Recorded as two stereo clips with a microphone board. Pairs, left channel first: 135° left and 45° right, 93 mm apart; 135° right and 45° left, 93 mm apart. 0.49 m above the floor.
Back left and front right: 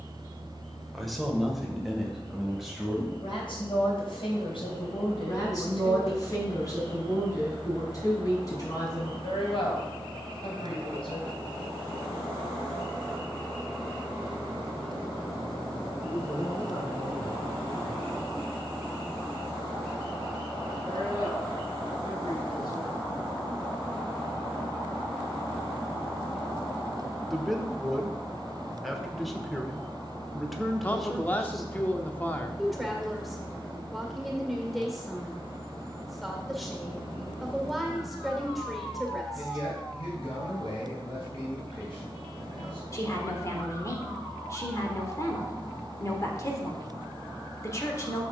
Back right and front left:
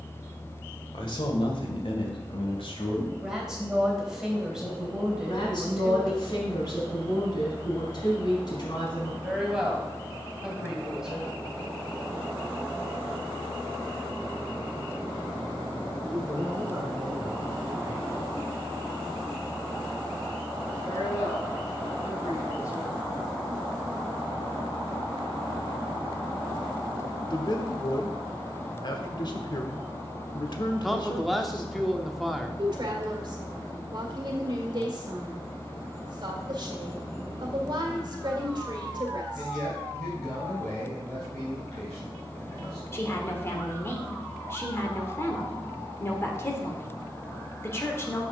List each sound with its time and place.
0.9 s a man speaking: 135° right, 1.6 m; by 3.1 s 130° right, 2.5 m
3.2 s a woman speaking: 130° left, 3 m
5.2 s a woman speaking: 175° right, 4 m
9.2 s a woman speaking: 130° left, 3 m
16.0 s a man speaking: 95° left, 1.7 m
20.8 s a woman speaking: 170° left, 3 m
27.3 s a man speaking: 135° right, 1.0 m
30.8 s a man speaking: 130° left, 0.7 m
32.6 s a woman speaking: 45° left, 1.7 m
39.4 s a man speaking: 150° left, 4 m
42.9 s a woman speaking: 175° left, 1.5 m